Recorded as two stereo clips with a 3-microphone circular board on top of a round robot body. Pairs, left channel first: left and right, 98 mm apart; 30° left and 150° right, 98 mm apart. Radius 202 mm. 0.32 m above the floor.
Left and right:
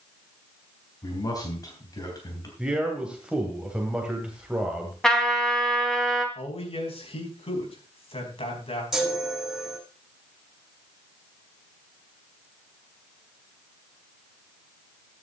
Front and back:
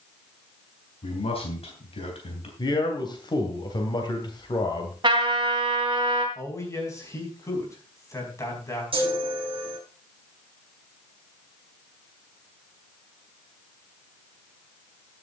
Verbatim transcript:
We mustn't get into... The air was full of a muttered throb. Oh yes, he could, said Dada.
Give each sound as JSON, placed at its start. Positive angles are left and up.
{"t": 1.0, "sound": "a man speaking", "azimuth_deg": 40, "distance_m": 3.5}
{"t": 2.6, "sound": "a man speaking", "azimuth_deg": -10, "distance_m": 2.5}
{"t": 5.0, "sound": "a trumpet", "azimuth_deg": 175, "distance_m": 3.5}
{"t": 6.3, "sound": "a man speaking", "azimuth_deg": 90, "distance_m": 5.5}
{"t": 8.9, "sound": "a chime", "azimuth_deg": -175, "distance_m": 5.5}